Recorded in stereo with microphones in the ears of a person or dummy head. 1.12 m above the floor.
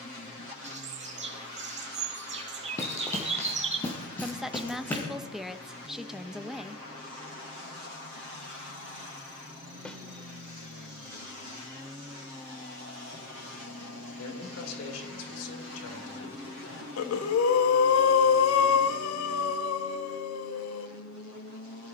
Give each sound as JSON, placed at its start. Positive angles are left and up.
{"t": 0.6, "sound": "a bird", "side_deg": -35, "distance_m": 1.9}
{"t": 2.8, "sound": "running footsteps", "side_deg": 15, "distance_m": 2.0}
{"t": 4.2, "sound": "a woman speaking", "side_deg": 0, "distance_m": 0.8}
{"t": 9.8, "sound": "a snare drum", "side_deg": 5, "distance_m": 1.3}
{"t": 14.2, "sound": "a man speaking", "side_deg": 85, "distance_m": 3.5}
{"t": 17.0, "sound": "breathing", "side_deg": 75, "distance_m": 1.1}